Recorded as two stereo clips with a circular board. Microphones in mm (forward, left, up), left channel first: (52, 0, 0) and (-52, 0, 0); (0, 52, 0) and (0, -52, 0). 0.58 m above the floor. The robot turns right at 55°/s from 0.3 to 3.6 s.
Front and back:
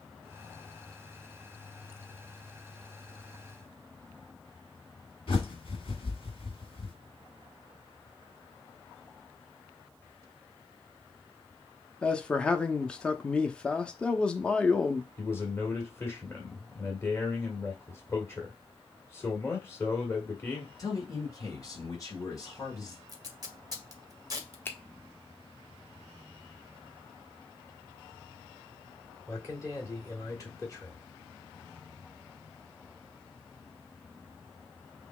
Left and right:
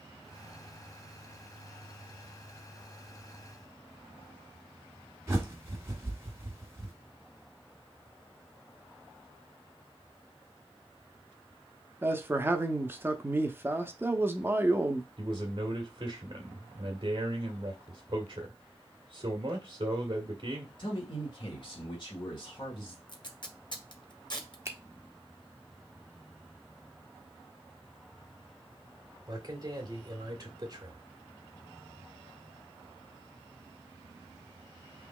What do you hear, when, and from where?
5.3 s a bird: 25° right, 2 m
12.0 s a man speaking: 60° right, 0.7 m
15.2 s a man speaking: 60° right, 1.5 m
20.8 s a man speaking: 50° left, 1.7 m
23.1 s tape being pulled: 130° left, 1.0 m
24.6 s a finger snap: 50° right, 1.0 m
29.3 s a man speaking: 50° right, 1.6 m